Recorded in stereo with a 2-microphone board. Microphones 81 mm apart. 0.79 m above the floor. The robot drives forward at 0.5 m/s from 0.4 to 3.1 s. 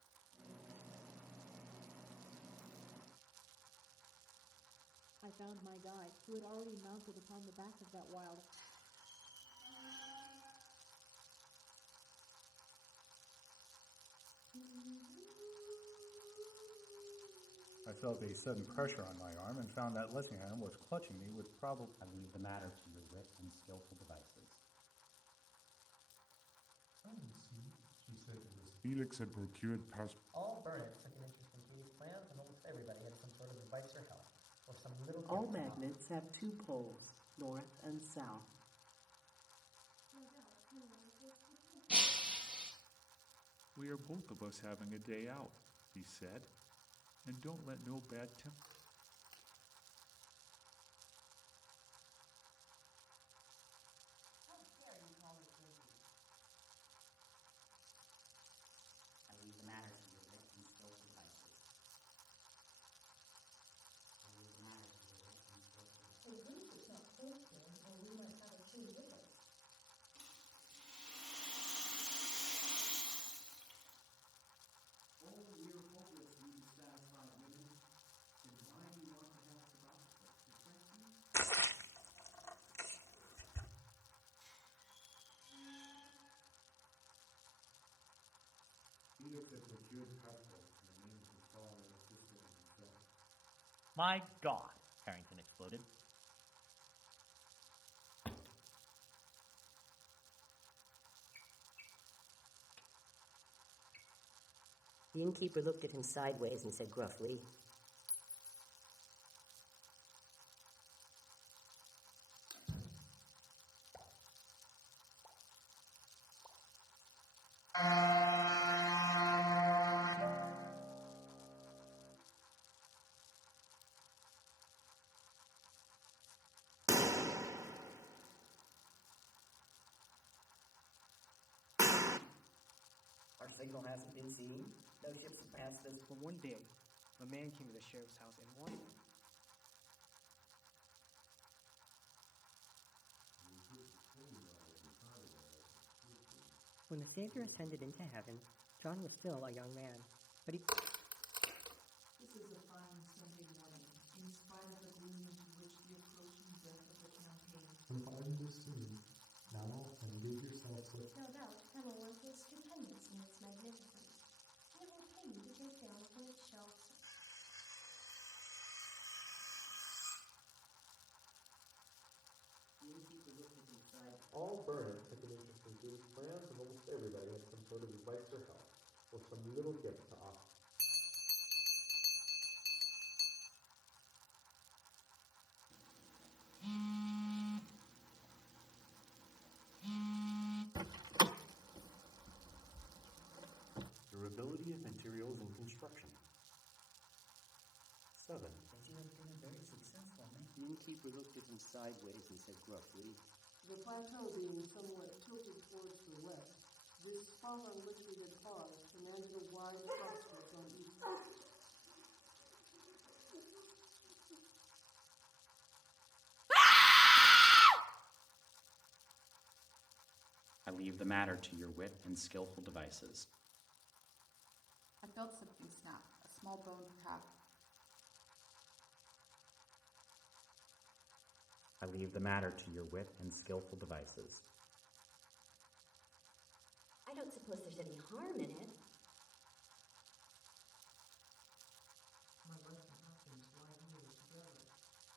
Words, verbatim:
I found my guide, who had already mounted upon the back of that wild. I felt a sudden pressure on my arm and found that Lessingham was clutching me with probable... I leave the matter to your wit and skillful devices. Oh, see, she said it was... Felix had procured past... All Burnett took an interest in these plans, and almost everybody had some sort of advice or help. Or some little... All magnets have two poles, north and south. We are both of us having a day out, he said. And don't let no bad temper... How dare you call me crazy? I leave the matter to your wit and skillful devices. I leave the matter to your wit and skillful devices. Hey, Luke is not thinking, or we might have a two with us. All the mere hopeless need to satisfy women, then why do you want to have the gospel? Felix had procured passports in the names of his father, sister, and himself. My God! Harrington exploded. The innkeeper looked at him sideways and said gruffly, "Our signal hasn't been seen. No ships have passed us." But one day, a man came to the sheriff's house and wanted... When the Savior ascended into heaven, John was still a young man, but he... This is a fine Sunday morning, in spite of the gloom into which the approaching death of the campaign... Confine this soon. Now, and leave yourself with... No doubt, Hemel was stupendous in its magnificence. It will pay you to take down from its shelf. All Burnett took an interest in these plans, and almost everybody had some sort of advice or help, or some little gift to offer. Durability of materials and construction. Seven. But you have been a very successful man. The innkeeper looked at him sideways and said gruffly, "The plateau being somewhat tilted towards the west, this spot on which we had paused commanded a wide prospect on each side." I leave the matter to your wit and skillful devices. I felt something snap, a small bone crack. I leave the matter to your wit and skillful devices. I don't suppose there's any harm in it. My wife and husband lie here together.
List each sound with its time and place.
5.2 s a woman speaking: 60° right (ahead or behind), 0.8 m
8.5 s a squeak: 55° right (ahead or behind), 7.5 m
14.5 s singing: 30° left (ahead or behind), 5.5 m
17.9 s a man speaking: 35° left (ahead or behind), 1.0 m
22.0 s a man speaking: 65° left (ahead or behind), 1.2 m
27.0 s a man speaking: 80° right, 4.5 m
28.8 s a man speaking: centre (ahead or behind), 0.6 m
30.3 s a man speaking: 80° right, 3 m
35.2 s a woman speaking: 25° right (ahead or behind), 1.6 m
40.1 s a woman speaking: 10° left (ahead or behind), 9 m
41.9 s breaking glass: 15° right (ahead or behind), 3 m
43.8 s a man speaking: centre (ahead or behind), 0.7 m
48.6 s a crack: 70° right (ahead or behind), 4 m
54.5 s a man speaking: 80° right, 6.5 m
59.3 s a man speaking: 35° right (ahead or behind), 5 m
64.2 s a man speaking: 60° left (ahead or behind), 7.5 m
66.2 s a woman speaking: 65° left (ahead or behind), 4.5 m
70.2 s a rattle: 15° right (ahead or behind), 8 m
75.2 s a man speaking: 45° right (ahead or behind), 9.5 m
81.3 s a splash: 35° left (ahead or behind), 1.0 m
84.4 s a squeak: centre (ahead or behind), 7 m
89.2 s a man speaking: 20° left (ahead or behind), 7 m
94.0 s a man speaking: 20° right (ahead or behind), 0.6 m
98.2 s a drawer: 15° left (ahead or behind), 1.1 m
105.1 s a woman speaking: 35° right (ahead or behind), 0.7 m
108.1 s a clink: 45° left (ahead or behind), 0.7 m
112.5 s a splash: 70° right (ahead or behind), 4.5 m
113.9 s a pop: centre (ahead or behind), 3 m
117.7 s a car horn: 50° left (ahead or behind), 2.5 m
120.2 s a guitar: 70° right (ahead or behind), 1.3 m
126.9 s a pop: 45° right (ahead or behind), 0.9 m
133.4 s a man speaking: 30° left (ahead or behind), 3.5 m
136.1 s a man speaking: 5° left (ahead or behind), 0.8 m
138.7 s a snare drum: centre (ahead or behind), 4 m
143.4 s a man speaking: 65° left (ahead or behind), 8 m
146.9 s a man speaking: 20° left (ahead or behind), 0.5 m
150.7 s a crack: 75° right (ahead or behind), 1.6 m
152.2 s a woman speaking: centre (ahead or behind), 6.5 m
157.9 s a man speaking: 75° right (ahead or behind), 2.5 m
161.2 s a woman speaking: 5° right (ahead or behind), 5.5 m
167.0 s cutlery clinking: 40° left (ahead or behind), 3 m
172.8 s a woman speaking: 10° left (ahead or behind), 9.5 m
174.3 s a man speaking: 70° right (ahead or behind), 2.5 m
180.8 s a bell: 45° right (ahead or behind), 1.5 m
185.7 s a phone buzzing: 5° left (ahead or behind), 1.0 m
190.8 s a door slam: 60° right (ahead or behind), 0.6 m
194.1 s a man speaking: 35° right (ahead or behind), 1.9 m
198.7 s a man speaking: 30° left (ahead or behind), 4 m
200.6 s a woman speaking: 50° right (ahead or behind), 1.0 m
203.6 s a woman speaking: 70° left (ahead or behind), 2.5 m
209.9 s a gasp: 45° right (ahead or behind), 4 m
216.5 s a scream: centre (ahead or behind), 1.4 m
220.7 s a man speaking: centre (ahead or behind), 1.2 m
225.0 s a woman speaking: 65° right (ahead or behind), 2.0 m
231.8 s a man speaking: 35° left (ahead or behind), 0.8 m
237.1 s a woman speaking: 5° right (ahead or behind), 2.5 m
242.4 s a woman speaking: 80° left, 4 m